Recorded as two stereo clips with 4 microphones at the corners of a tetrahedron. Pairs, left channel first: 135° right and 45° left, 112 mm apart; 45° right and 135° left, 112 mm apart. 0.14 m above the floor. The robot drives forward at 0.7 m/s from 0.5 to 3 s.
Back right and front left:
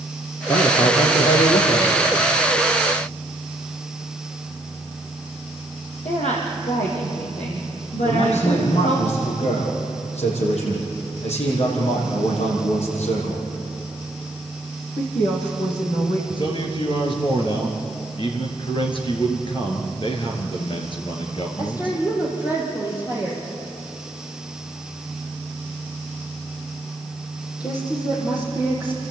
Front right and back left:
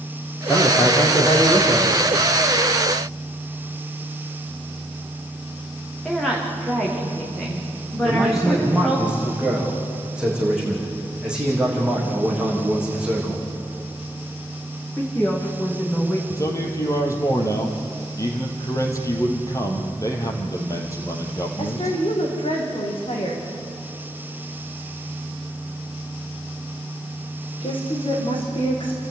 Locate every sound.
0.5 s a man speaking: 105° right, 4.5 m; by 1.9 s 115° right, 4.5 m
6.0 s a woman speaking: 135° right, 6 m
8.0 s a man speaking: 145° right, 6.5 m
15.0 s a woman speaking: 120° right, 6 m
16.3 s a man speaking: 105° right, 3.5 m
21.6 s a woman speaking: 80° right, 6.5 m
27.6 s a woman speaking: 85° right, 7 m